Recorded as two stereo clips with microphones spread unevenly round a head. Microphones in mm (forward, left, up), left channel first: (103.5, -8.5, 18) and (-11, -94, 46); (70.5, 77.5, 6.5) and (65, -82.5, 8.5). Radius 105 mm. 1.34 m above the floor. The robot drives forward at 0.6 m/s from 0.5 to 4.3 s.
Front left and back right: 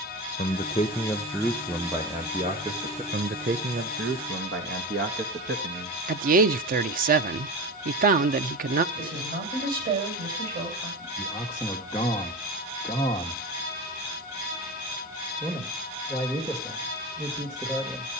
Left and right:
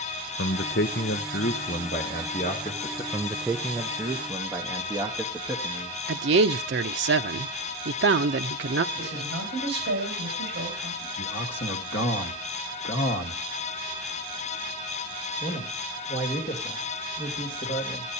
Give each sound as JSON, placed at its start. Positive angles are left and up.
{"t": 0.4, "sound": "a man speaking", "azimuth_deg": 90, "distance_m": 0.8}
{"t": 3.1, "sound": "a man speaking", "azimuth_deg": -170, "distance_m": 0.6}
{"t": 6.1, "sound": "a man speaking", "azimuth_deg": -125, "distance_m": 0.8}
{"t": 8.9, "sound": "a man speaking", "azimuth_deg": -130, "distance_m": 8.0}
{"t": 11.2, "sound": "a man speaking", "azimuth_deg": 120, "distance_m": 1.3}
{"t": 15.4, "sound": "a man speaking", "azimuth_deg": 140, "distance_m": 2.5}